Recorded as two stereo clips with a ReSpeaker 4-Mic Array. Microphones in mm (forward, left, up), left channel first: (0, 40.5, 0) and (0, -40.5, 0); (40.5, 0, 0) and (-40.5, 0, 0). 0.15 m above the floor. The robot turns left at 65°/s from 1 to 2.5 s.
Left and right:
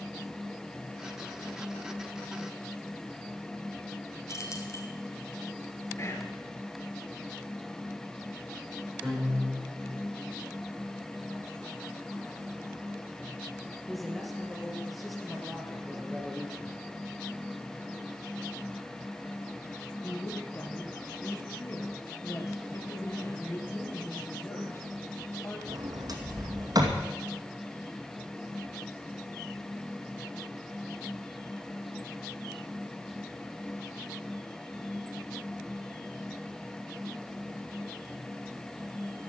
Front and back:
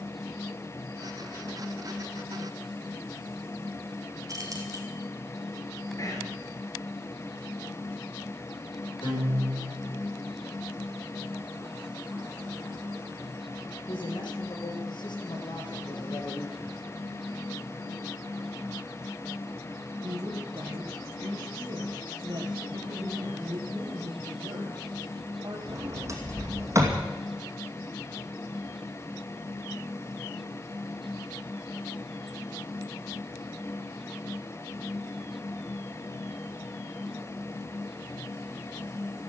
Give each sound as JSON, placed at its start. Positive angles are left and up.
{"t": 4.3, "sound": "keys jangling", "azimuth_deg": 140, "distance_m": 2.5}
{"t": 6.0, "sound": "whispering", "azimuth_deg": 40, "distance_m": 3.0}
{"t": 9.0, "sound": "a guitar", "azimuth_deg": -10, "distance_m": 7.0}
{"t": 13.9, "sound": "a man speaking", "azimuth_deg": 0, "distance_m": 2.5}
{"t": 20.0, "sound": "a woman speaking", "azimuth_deg": 145, "distance_m": 3.5}
{"t": 25.7, "sound": "a sliding door", "azimuth_deg": -125, "distance_m": 2.5}